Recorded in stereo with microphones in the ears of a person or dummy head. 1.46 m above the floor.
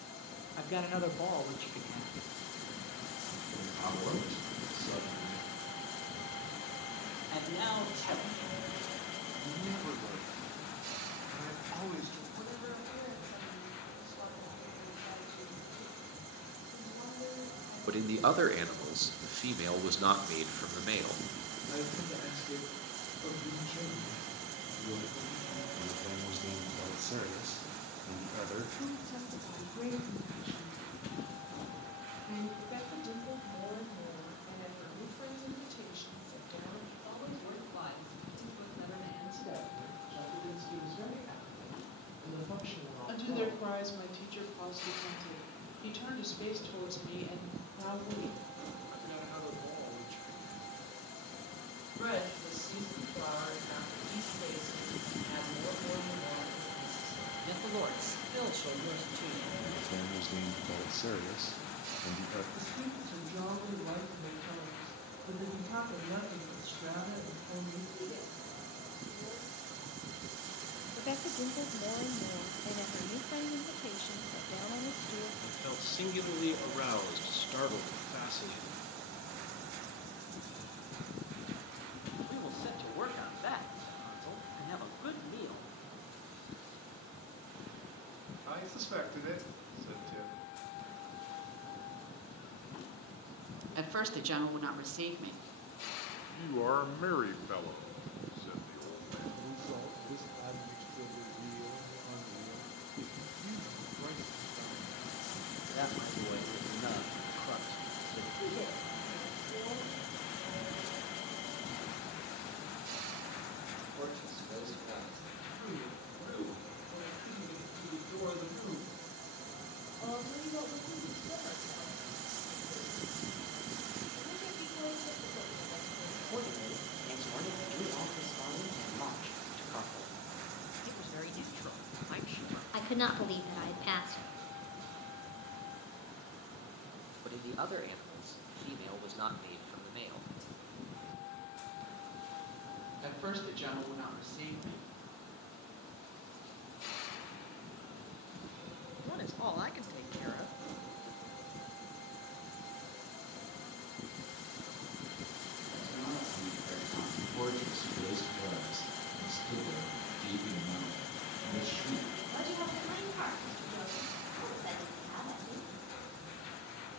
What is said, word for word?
I've got another ball that you can have. I love this submarine. And now tell me, you never go to sleep. You're always just whatever it is. I mean, it's like a whole attitude. But in the other animals, the female was not made from the male. I come to ask if a breed changed. What? One of them was named Belisarius, and the other... Who testified greater compassion. And Rebecca dimpled more and more, and at her new friend's invitation, sat down and it's always worthwhile to put another man to bed. Chapelinsky was very affable, and the function went on. Under their cries, my teacher paused attentive. He turned his face towards me, and now wait. I've got another ball that you can have. Fresh was season the flour after each basting and add more boiling water if necessary. Yet the Lord still showed mercy to you. One of them was named Belisarius, and the other... The students are jolly, likable fellows, but they can talk of nothing but strata and homemade eat-it. Rebecca dimpled more and more, and at her new friend's invitation, sat down on a stool. I felt singularly aroused, startled, fascinated. We will set to work on that, said Hansel, and have a good meal. I suspected it, said Tip. At first the general would not receive me. You are a merry fellow, said the old man. The result of this admixture of the real and the unreal is confusion thrice confounded. That, my boy, is enough of the crux of the city. Eat it, Hansel, slowly. The portress rose fast. Rude, rude. So I couldn't get it through the door of the room. Well, I'll tell you what we'll do to split ourselves, said Satan, smiling. And we'll get you close to Hippogate as per se. Accordingly, next morning he drew off his army and marched to Carthage. It was very natural, I'm sure. I could not believe that I had passed him. But in the other animals, the female was not made from the male. At first the general would not receive me. One is all I can take care of. As Jonathan declared Tom, the portress raised her eyes and stood there with gaping mouth, and it shrieked. But you have a kind heart, Mister Joseph. All defendants have, I think.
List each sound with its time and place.
0.6 s a man speaking: 60° left (ahead or behind), 1.1 m
3.5 s a man speaking: 55° left (ahead or behind), 5 m
7.3 s a man speaking: 70° left (ahead or behind), 1.7 m
9.3 s a man speaking: 10° right (ahead or behind), 1.5 m
12.3 s a woman speaking: 80° left, 2 m
17.9 s a man speaking: 60° right (ahead or behind), 0.5 m
21.7 s a man speaking: 15° left (ahead or behind), 4 m
25.8 s a man speaking: 35° right (ahead or behind), 0.8 m
28.8 s a woman speaking: centre (ahead or behind), 2 m
32.6 s a woman speaking: 25° left (ahead or behind), 2.5 m
36.9 s a man speaking: 75° left (ahead or behind), 3.5 m
39.2 s a woman speaking: 5° left (ahead or behind), 3 m
43.1 s a woman speaking: 30° left (ahead or behind), 2.5 m
48.9 s a man speaking: 85° right, 1.6 m
52.0 s a woman speaking: 35° left (ahead or behind), 6 m
57.4 s a man speaking: 45° right (ahead or behind), 1.3 m
59.6 s a man speaking: 45° left (ahead or behind), 0.6 m
62.5 s a woman speaking: 50° right (ahead or behind), 2.0 m
67.9 s a woman speaking: 25° left (ahead or behind), 4.5 m
71.0 s a woman speaking: 40° left (ahead or behind), 0.6 m
75.4 s a man speaking: 50° left (ahead or behind), 0.8 m
82.3 s a man speaking: 75° left (ahead or behind), 1.2 m
88.5 s a man speaking: 65° right (ahead or behind), 1.9 m
93.8 s a woman speaking: 80° right, 1.1 m
96.3 s a man speaking: 65° left (ahead or behind), 0.8 m
99.4 s a man speaking: 50° right (ahead or behind), 0.6 m
105.7 s a man speaking: 65° left (ahead or behind), 1.0 m
108.4 s a woman speaking: 35° left (ahead or behind), 1.3 m
113.8 s a man speaking: 30° right (ahead or behind), 2 m
115.3 s a man speaking: 80° left, 4.5 m
120.0 s a woman speaking: 15° left (ahead or behind), 2.5 m
126.3 s a man speaking: 5° left (ahead or behind), 2.0 m
130.8 s a man speaking: 75° left (ahead or behind), 1.0 m
132.7 s a woman speaking: 65° left (ahead or behind), 1.2 m
137.2 s a man speaking: 30° right (ahead or behind), 0.8 m
143.0 s a woman speaking: 30° right (ahead or behind), 3.5 m
149.0 s a man speaking: 60° left (ahead or behind), 0.6 m
155.7 s a man speaking: 20° left (ahead or behind), 5.5 m
157.2 s a man speaking: 30° left (ahead or behind), 6.5 m
162.2 s a woman speaking: 45° right (ahead or behind), 3.5 m